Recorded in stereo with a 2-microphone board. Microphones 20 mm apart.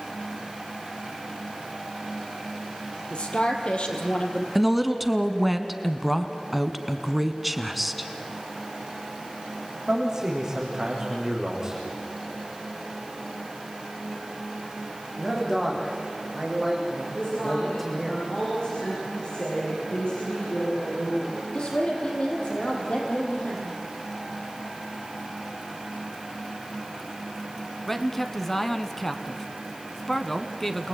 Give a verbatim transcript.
The starfish is one of them. And the little toad went and brought out a great chest. Come and see me sometimes when you're lost. You have a daughter. I like this daughter to hear almost empty say things to be good. Just wait a few minutes and I'll get moving now. Breton kept his eye on his captive. Spargo gave a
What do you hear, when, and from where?
3.1 s a woman speaking: 60° left (ahead or behind), 3.5 m
4.5 s a woman speaking: 5° right (ahead or behind), 1.4 m
9.9 s a man speaking: 25° right (ahead or behind), 8 m
15.2 s a man speaking: centre (ahead or behind), 7 m
17.1 s a woman speaking: 55° left (ahead or behind), 9 m
21.5 s a woman speaking: 55° left (ahead or behind), 5 m
27.9 s a man speaking: 15° left (ahead or behind), 1.2 m